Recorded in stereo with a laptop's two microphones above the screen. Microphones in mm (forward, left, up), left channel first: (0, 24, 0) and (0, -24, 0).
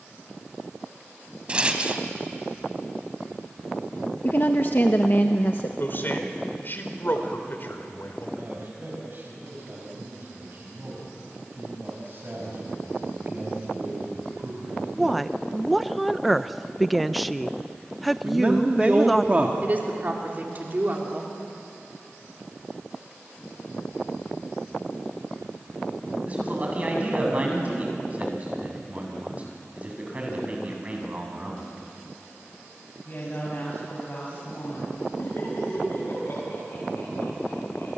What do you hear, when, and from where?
1.5 s a rattle: 25° right (ahead or behind), 1.5 m
4.2 s a woman speaking: 45° left (ahead or behind), 1.2 m
5.8 s a man speaking: 45° left (ahead or behind), 4 m
8.4 s a man speaking: 50° right (ahead or behind), 5.5 m
15.0 s a woman speaking: centre (ahead or behind), 0.8 m
18.2 s a man speaking: 35° right (ahead or behind), 1.9 m
19.6 s a woman speaking: 40° right (ahead or behind), 3 m
26.3 s a man speaking: 30° right (ahead or behind), 7.5 m
33.0 s a woman speaking: 40° left (ahead or behind), 8 m
35.2 s laughter: 60° left (ahead or behind), 9.5 m